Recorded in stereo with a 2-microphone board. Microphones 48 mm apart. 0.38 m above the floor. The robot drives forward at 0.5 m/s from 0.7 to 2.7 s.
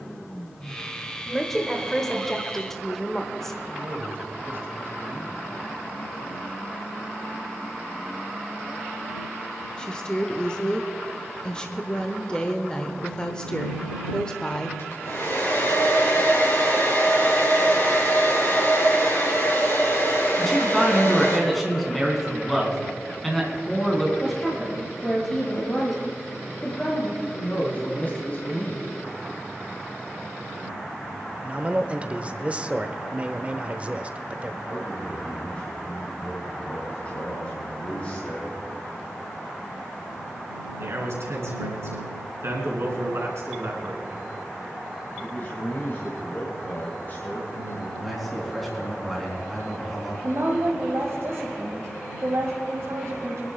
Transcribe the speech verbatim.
Merchant at first objected to these remarks. She steered easily, and she could run day and night without steering. Close by, And she had gotten into her head that she was married for love, and that poor look. Was Catholic, whereas he though blighted, could run. Rode for mistress Louise. Nominal entities of this sort may or may not exist, but they're... The air was tense for an instant. Then the wolf relaxed elaborately. Which means that the reptile started from... When I see a fresh dog brought in, I won't follow. The nobler, the less disciplined, the less intelligent nature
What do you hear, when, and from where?
1.3 s a woman speaking: 5° left (ahead or behind), 1.5 m
3.6 s a man speaking: 45° right (ahead or behind), 2.5 m
9.8 s a woman speaking: 15° left (ahead or behind), 1.0 m
14.8 s a hair dryer: 55° left (ahead or behind), 4.5 m
20.4 s a man speaking: 5° left (ahead or behind), 3.5 m
24.2 s a woman speaking: 10° left (ahead or behind), 2.5 m
27.3 s a man speaking: 30° left (ahead or behind), 4 m
31.4 s a man speaking: 25° right (ahead or behind), 0.9 m
34.6 s a man speaking: 25° left (ahead or behind), 5 m
40.8 s a man speaking: 65° right (ahead or behind), 3.5 m
45.2 s a man speaking: 40° left (ahead or behind), 2 m
48.0 s a man speaking: 5° left (ahead or behind), 4 m
50.2 s a woman speaking: 60° right (ahead or behind), 1.9 m